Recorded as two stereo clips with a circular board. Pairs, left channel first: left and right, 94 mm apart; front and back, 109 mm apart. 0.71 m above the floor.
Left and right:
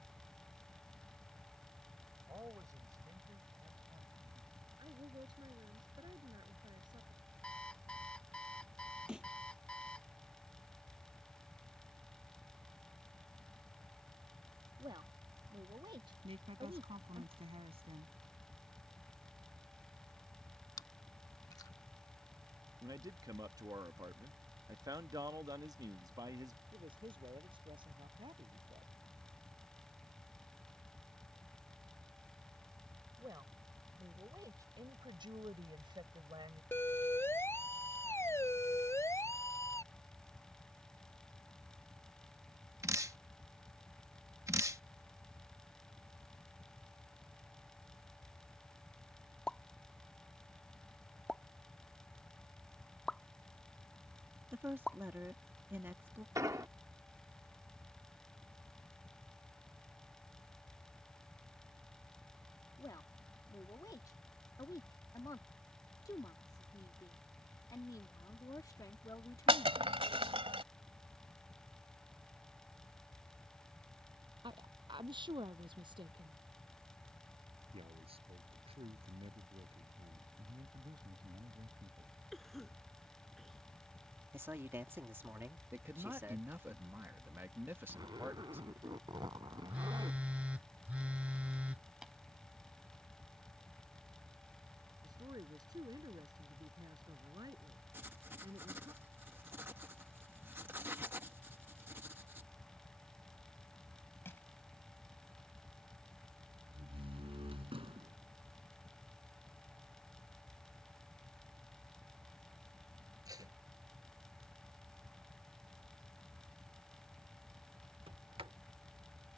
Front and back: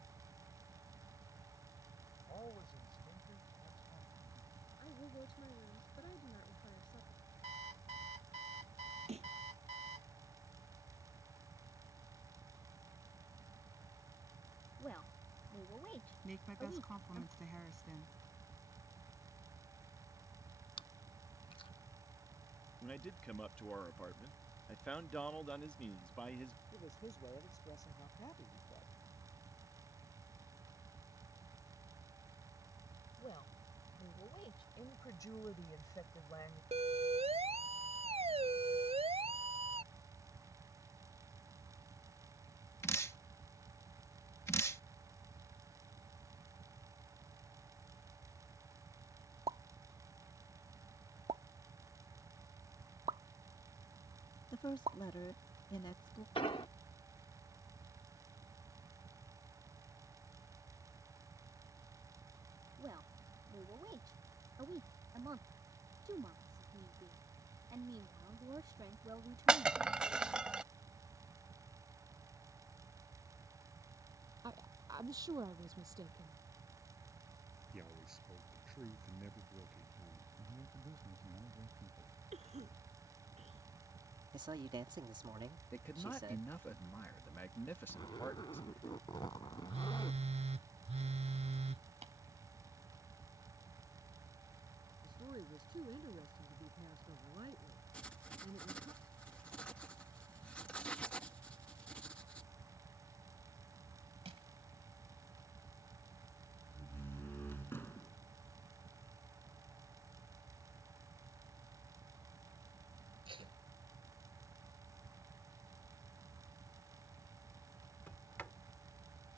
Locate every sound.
2.3 s a man speaking: 35° right; by 4.5 s 55° right
4.8 s a woman speaking: 50° right
7.4 s an alarm clock: 170° left
9.1 s a snare drum: 170° right
14.8 s a woman speaking: 75° right
16.2 s a woman speaking: 90° right
20.8 s chewing: 40° left
22.8 s a man speaking: 75° right
26.7 s a man speaking: 60° right
33.2 s a woman speaking: 40° right
34.8 s a woman speaking: 55° right
36.7 s a siren: 155° left; by 39.8 s 150° left
42.8 s dripping: 55° right
49.5 s a pop: 170° left
54.5 s a woman speaking: 30° right
56.4 s an explosion: 35° right
62.8 s a woman speaking: 130° left
69.5 s breaking glass: 100° right
74.4 s a woman speaking: 125° right
77.7 s a man speaking: 95° right
80.4 s a man speaking: 125° right
82.3 s a cough: straight behind
84.3 s a man speaking: 150° right
85.7 s a man speaking: 50° right
87.9 s a zipper: 50° right
89.7 s a phone buzzing: 165° right
92.0 s tapping: 170° right
95.0 s a woman speaking: 135° right
97.9 s writing: 65° right
104.2 s crushing: 155° left
106.7 s a door slam: 70° right
113.2 s tape being pulled: 140° right
118.1 s a sliding door: 75° right